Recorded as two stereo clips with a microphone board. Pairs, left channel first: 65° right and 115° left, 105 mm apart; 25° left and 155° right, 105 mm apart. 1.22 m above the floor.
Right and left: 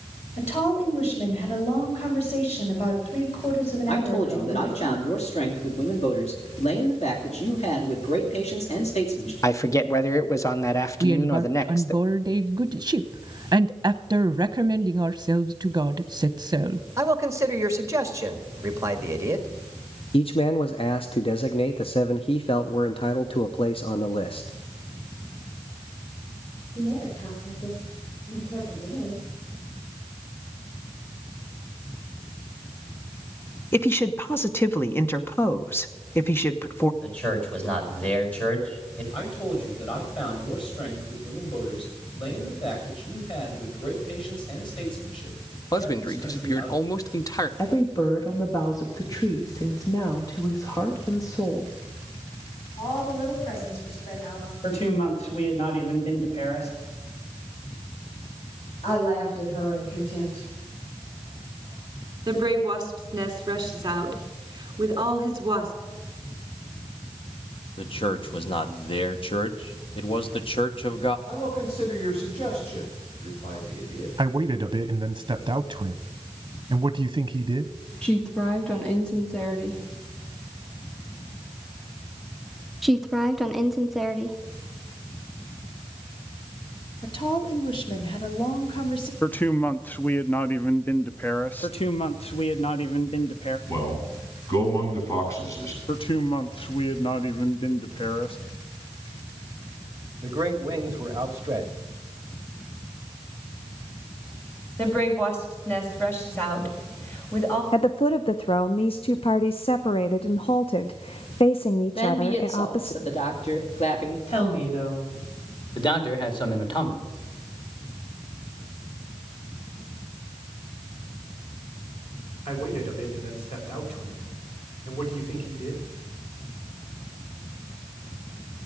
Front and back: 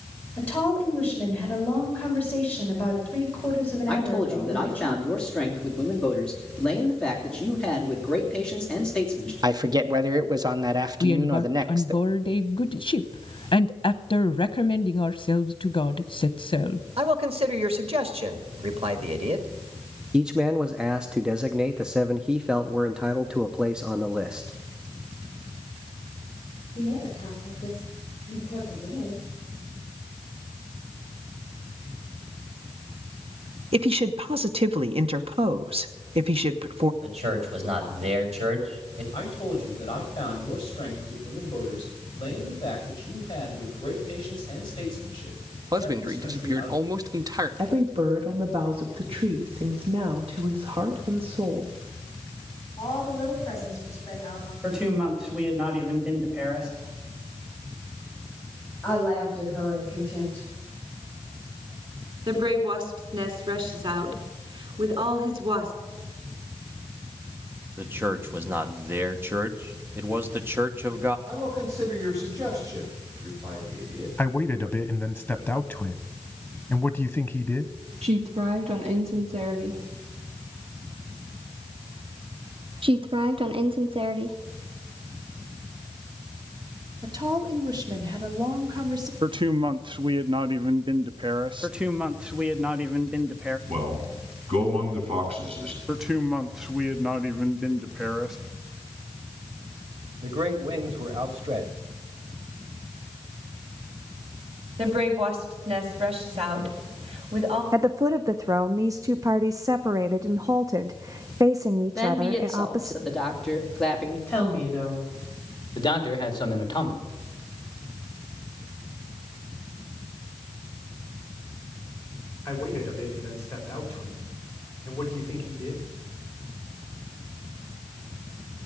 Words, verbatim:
A tall Englishman had a long conversation about three quarters of an I hour told him that I found your strength with women voters lay in the fact that you had, with great patience and statesmanship. I forget whether it was on that afternoon or the next. We on board a good ship, and after recommending ourselves to God, set sail. I will consider your suggestion, replied the idiot. Each man was asked to designate the seven he felt were entitled to a place on the list. If he should positively interpose, if he should put forth... The church was not their church. And I told you that I found your strength with women voters laying in the fact that you had, with great patience and statesmanship. Husbandry disappeared almost entirely. Every bird on the boughs of the tree sings now to his heart and soul. All the little presents were spread out. For two months we had not even been to Paris. I laughed at her contempt. The brave wasp's nest rushes out with all his wasps. The church was not their church. It was the church of God. I will consider your suggestion, replied the idiot. I waited a bit and then stepped out to it. And what do you think he did? She thrived on insincerity. She thrived on insincerity. A tall Englishman had a long conversation. For two months we had not even been to Paris. For two months we had not even been to Paris. Well, go among the foxes. For two months we had not even been to Paris. The great wings were outstretched. The brave wasp's nest rushes out with all... At the foot of the throne, these two parties separated and halted, facing each then other in opposite. The doctor, clapping. Tell me, though. The doctor had some in a tumbler. I waited a bit and then stepped out to him. And what do you think he did?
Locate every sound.
0.4 s a woman speaking: 55° right, 5.5 m
3.9 s a man speaking: 60° right, 3 m
9.4 s a man speaking: 120° right, 0.9 m
11.0 s a woman speaking: 55° left, 0.6 m
17.0 s a man speaking: 175° left, 1.6 m
20.1 s a man speaking: 75° right, 0.7 m
26.8 s a woman speaking: 10° right, 6 m
33.7 s a woman speaking: 135° right, 0.9 m
37.0 s a man speaking: 145° right, 5 m
39.1 s a man speaking: 25° right, 7 m
45.7 s a man speaking: 115° right, 0.9 m
47.6 s a woman speaking: 125° right, 1.6 m
52.8 s a woman speaking: 40° right, 9 m
54.6 s a man speaking: 75° right, 5.5 m
58.8 s a woman speaking: 60° right, 6.5 m
62.3 s a woman speaking: 165° left, 3 m
67.8 s a man speaking: 90° right, 1.2 m
71.3 s a man speaking: 100° right, 5 m
74.2 s a man speaking: 95° left, 0.7 m
78.0 s a woman speaking: 150° right, 1.9 m
82.8 s a woman speaking: 160° right, 0.8 m
87.0 s a woman speaking: 110° right, 2.5 m
89.2 s a man speaking: 135° right, 0.6 m
91.6 s a man speaking: 75° right, 0.9 m
93.7 s a man speaking: 125° right, 7.5 m
95.9 s a man speaking: 75° right, 1.0 m
100.2 s a man speaking: 175° left, 2.5 m
104.8 s a woman speaking: 135° right, 5 m
107.7 s a woman speaking: 100° right, 0.6 m
112.0 s a woman speaking: 65° right, 3 m
114.3 s a woman speaking: 50° right, 5.5 m
115.8 s a man speaking: 25° right, 2.0 m
122.5 s a man speaking: 45° right, 5 m